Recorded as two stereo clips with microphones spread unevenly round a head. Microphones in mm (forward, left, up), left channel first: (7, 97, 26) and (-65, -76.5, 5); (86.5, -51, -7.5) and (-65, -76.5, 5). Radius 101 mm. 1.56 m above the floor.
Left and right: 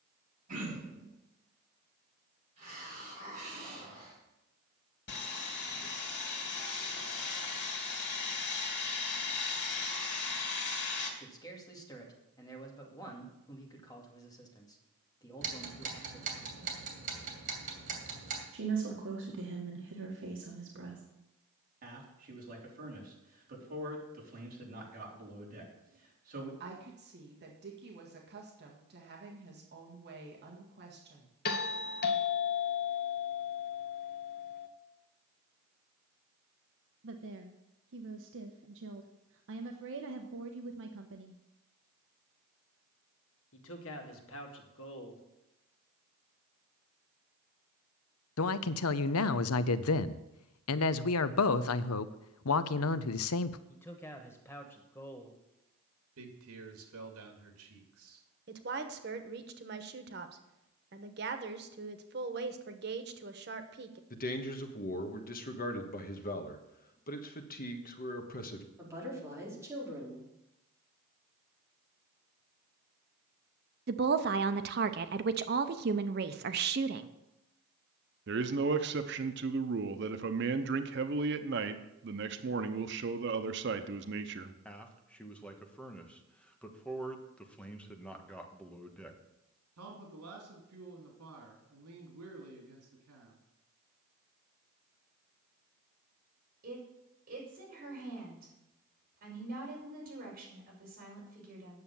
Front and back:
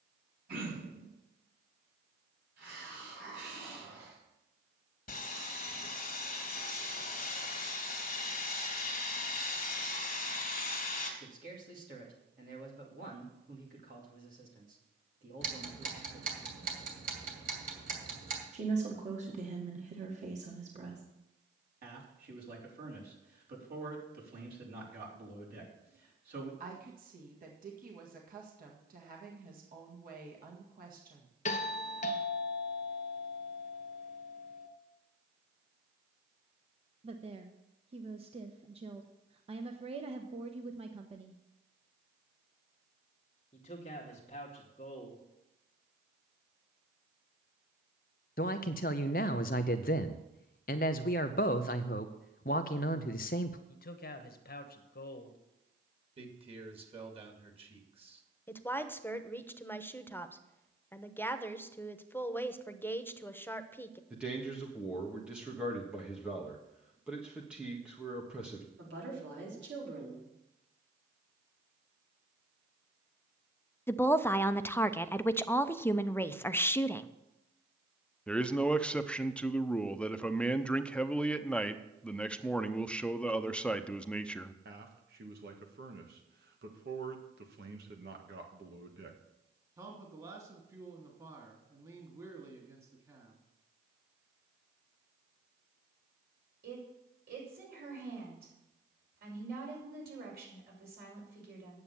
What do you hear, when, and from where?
0.5 s throat clearing: 160° right, 5 m
2.6 s a hiss: 170° right, 7.5 m
5.1 s sawing: 55° left, 2 m
11.2 s a man speaking: 140° left, 2.5 m
15.4 s ticking: 160° right, 2.5 m
18.5 s a woman speaking: 130° right, 1.8 m
21.8 s a man speaking: 155° right, 4 m
26.6 s a woman speaking: 145° right, 1.8 m
31.4 s a doorbell: 35° left, 0.9 m
37.0 s a woman speaking: 125° right, 0.9 m
43.5 s a man speaking: 75° left, 1.8 m
48.4 s a man speaking: 55° left, 0.6 m
53.7 s a man speaking: 10° right, 1.3 m
56.2 s a man speaking: 120° right, 2 m
58.5 s a woman speaking: 70° right, 1.0 m
64.1 s a man speaking: 105° left, 1.3 m
68.8 s a woman speaking: 170° left, 4.5 m
73.9 s a woman speaking: 70° right, 0.6 m
78.3 s a man speaking: 75° right, 0.8 m
84.7 s a man speaking: 150° left, 1.4 m
89.8 s a man speaking: 110° right, 2.5 m
96.6 s a woman speaking: 155° right, 5.5 m